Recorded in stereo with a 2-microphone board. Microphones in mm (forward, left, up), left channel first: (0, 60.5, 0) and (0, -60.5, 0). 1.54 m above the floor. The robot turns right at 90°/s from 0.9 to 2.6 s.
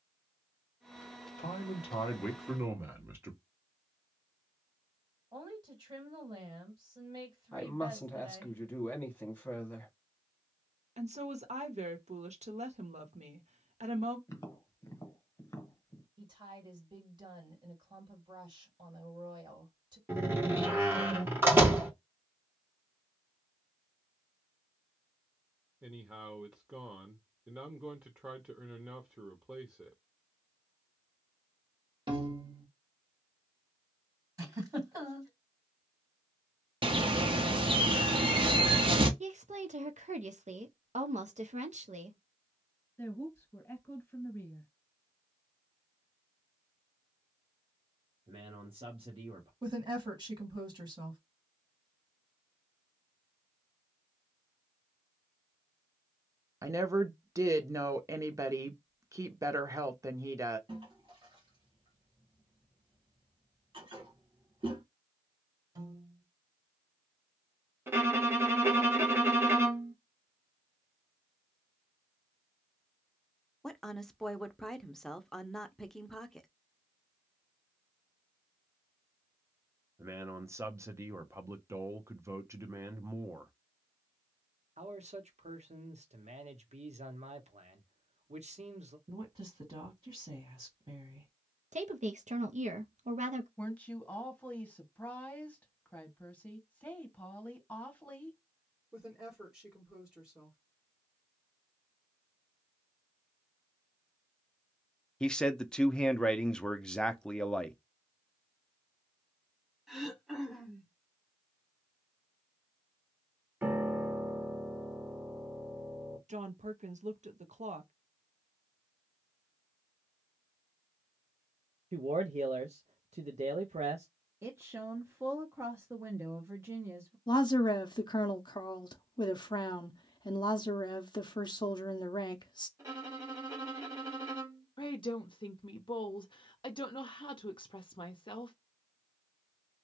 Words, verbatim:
Time and tide wait for no man, Mister I mustn't ask you to do anything further. And so was I very foolish to let him love me, at a mo- He tied his big dun in a clump of brush on the arroyo to... Anyhow, it's gone, and I'm going to try to earn enough to replace it. He explained to her courteously, almost deferentially. Their whoops were echoed from the rear. Man on subsidy or... With an effort, she composed herself. I never did know anybody keep better health than he does. What honest boy would pride himself on not picking pockets? The man on subsidy or public dole could vote to demand more. How are such persons to manage bees on my plan, which seems... What does the doctor say? Asked Mary. Tape of the external ear, or rather... Weren't you awfully surprised? Cried Percy. Say, Polly, awfully. With an effort, she composed herself. He said the two handwritings were exactly alike. John Perkins looked at the clock. To ward healers, to the Daily Press. It shone full across the window of Virginia's. Lazarev, the colonel called with a frown, and Lazarev, the first soldier in the rank. Pray don't think me bold. I don't know how to express myself.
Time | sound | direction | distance
1.4 | a man speaking | 90° left | 1.3 m
5.3 | a woman speaking | 35° right (ahead or behind) | 1.9 m
7.5 | a man speaking | 15° left (ahead or behind) | 1.4 m
11.0 | a woman speaking | 70° right (ahead or behind) | 1.0 m
14.3 | tapping | 25° left (ahead or behind) | 0.9 m
16.2 | a woman speaking | 40° right (ahead or behind) | 1.9 m
20.1 | a door slam | 20° right (ahead or behind) | 1.5 m
25.8 | a man speaking | 15° right (ahead or behind) | 0.7 m
32.1 | a piano | 40° right (ahead or behind) | 1.1 m
34.4 | a giggle | 30° right (ahead or behind) | 2.5 m
36.8 | a bird | 45° right (ahead or behind) | 0.8 m
39.2 | a woman speaking | 75° right (ahead or behind) | 0.8 m
43.0 | a woman speaking | 10° left (ahead or behind) | 1.9 m
48.3 | a man speaking | 50° right (ahead or behind) | 1.0 m
49.6 | a woman speaking | 40° right (ahead or behind) | 2 m
56.6 | a woman speaking | 25° right (ahead or behind) | 0.6 m
60.7 | a toilet flushing | 45° right (ahead or behind) | 1.8 m
65.8 | a piano | 30° right (ahead or behind) | 2 m
67.9 | a violin | 20° right (ahead or behind) | 0.9 m
73.6 | a woman speaking | 5° left (ahead or behind) | 0.6 m
80.0 | a man speaking | 25° right (ahead or behind) | 0.7 m
84.8 | a man speaking | 70° right (ahead or behind) | 0.9 m
89.1 | a woman speaking | 45° right (ahead or behind) | 1.7 m
91.7 | a woman speaking | 85° right | 0.6 m
93.6 | a woman speaking | 10° left (ahead or behind) | 1.4 m
98.9 | a woman speaking | 5° right (ahead or behind) | 1.5 m
105.2 | a man speaking | 5° left (ahead or behind) | 0.6 m
109.9 | throat clearing | centre (ahead or behind) | 0.8 m
113.6 | a piano | 15° right (ahead or behind) | 0.8 m
116.3 | a woman speaking | 80° right | 0.5 m
121.9 | a man speaking | 65° right (ahead or behind) | 0.5 m
124.4 | a woman speaking | 20° right (ahead or behind) | 0.8 m
127.3 | a woman speaking | 40° left (ahead or behind) | 0.5 m
132.8 | a violin | 25° right (ahead or behind) | 1.4 m
134.8 | a woman speaking | 45° left (ahead or behind) | 0.6 m